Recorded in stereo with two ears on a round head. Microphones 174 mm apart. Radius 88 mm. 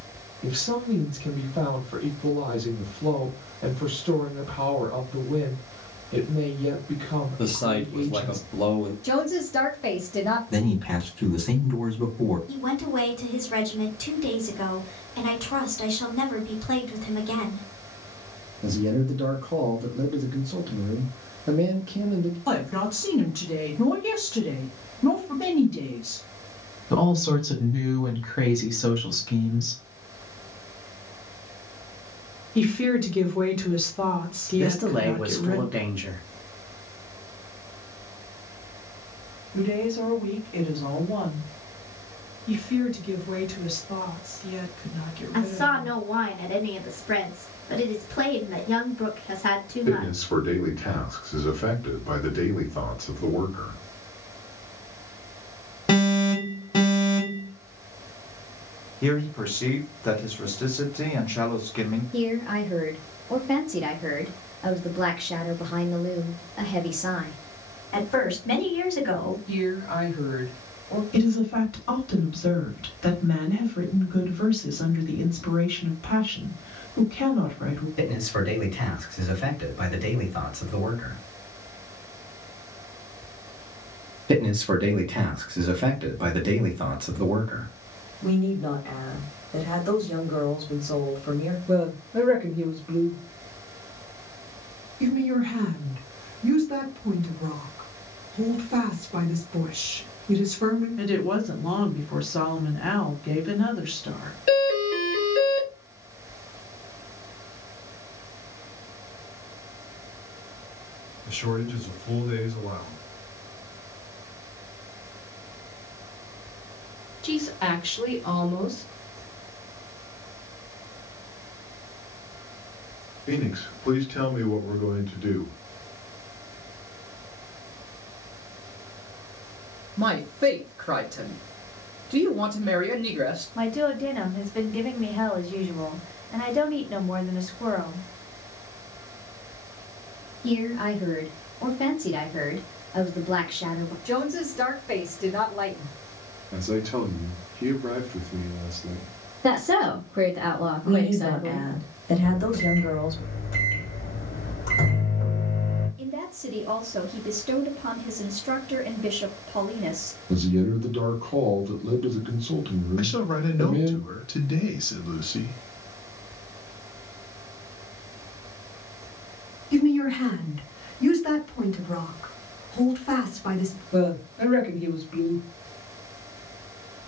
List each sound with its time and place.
0.4 s a woman speaking: 25° right (ahead or behind), 1.2 m
7.4 s a man speaking: 25° left (ahead or behind), 0.6 m
9.0 s a woman speaking: 20° left (ahead or behind), 0.8 m
10.5 s a man speaking: 5° left (ahead or behind), 1.1 m
12.5 s a woman speaking: 30° left (ahead or behind), 1.6 m
18.6 s a man speaking: 20° right (ahead or behind), 0.6 m
22.5 s a woman speaking: 15° left (ahead or behind), 0.6 m
26.9 s a woman speaking: 20° left (ahead or behind), 0.7 m
32.5 s a woman speaking: 5° left (ahead or behind), 0.9 m
34.6 s a man speaking: 10° right (ahead or behind), 0.7 m
39.5 s a woman speaking: 25° left (ahead or behind), 1.5 m
42.5 s a woman speaking: 55° left (ahead or behind), 1.7 m
45.3 s a woman speaking: 45° left (ahead or behind), 1.7 m
49.9 s a man speaking: 20° left (ahead or behind), 1.4 m
55.9 s an alarm: 25° left (ahead or behind), 0.8 m
59.0 s a man speaking: 10° left (ahead or behind), 0.8 m
62.1 s a woman speaking: centre (ahead or behind), 0.8 m
67.9 s a woman speaking: 50° left (ahead or behind), 1.7 m
69.5 s a woman speaking: 25° left (ahead or behind), 1.5 m
71.1 s a woman speaking: 50° left (ahead or behind), 1.8 m
78.0 s a man speaking: 50° left (ahead or behind), 1.8 m
84.3 s a man speaking: 25° right (ahead or behind), 0.6 m
88.2 s a woman speaking: 20° left (ahead or behind), 1.3 m
91.7 s a woman speaking: 15° right (ahead or behind), 0.7 m
95.0 s a woman speaking: 25° right (ahead or behind), 1.2 m
101.0 s a woman speaking: 5° left (ahead or behind), 1.1 m
104.5 s a doorbell: 40° left (ahead or behind), 1.5 m
111.2 s a man speaking: 60° left (ahead or behind), 1.7 m
117.2 s a woman speaking: 30° left (ahead or behind), 1.0 m
123.3 s a man speaking: 40° left (ahead or behind), 1.2 m
130.0 s a man speaking: 20° right (ahead or behind), 0.7 m
133.6 s a woman speaking: 5° left (ahead or behind), 0.7 m
140.4 s a woman speaking: 25° left (ahead or behind), 0.9 m
144.1 s a woman speaking: 15° left (ahead or behind), 1.0 m
146.5 s a man speaking: 15° right (ahead or behind), 0.7 m
149.4 s a woman speaking: 15° right (ahead or behind), 0.9 m
150.8 s a woman speaking: 45° left (ahead or behind), 1.0 m
152.2 s a microwave: 50° left (ahead or behind), 1.4 m
156.0 s a woman speaking: 35° right (ahead or behind), 0.7 m
160.3 s a man speaking: 30° right (ahead or behind), 0.7 m
163.0 s a man speaking: 25° left (ahead or behind), 0.6 m
169.7 s a woman speaking: 35° left (ahead or behind), 1.6 m
173.9 s a woman speaking: 50° left (ahead or behind), 1.8 m